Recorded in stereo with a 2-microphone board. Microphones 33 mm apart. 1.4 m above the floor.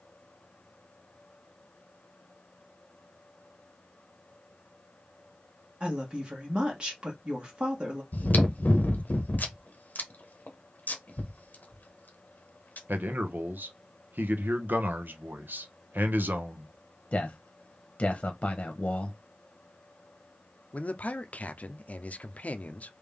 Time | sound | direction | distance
5.8 | a woman speaking | 35° right (ahead or behind) | 1.4 m
8.1 | chewing | 60° left (ahead or behind) | 0.7 m
12.9 | a man speaking | 75° right (ahead or behind) | 0.8 m
17.1 | a man speaking | 40° left (ahead or behind) | 1.0 m
20.7 | a man speaking | 45° left (ahead or behind) | 0.5 m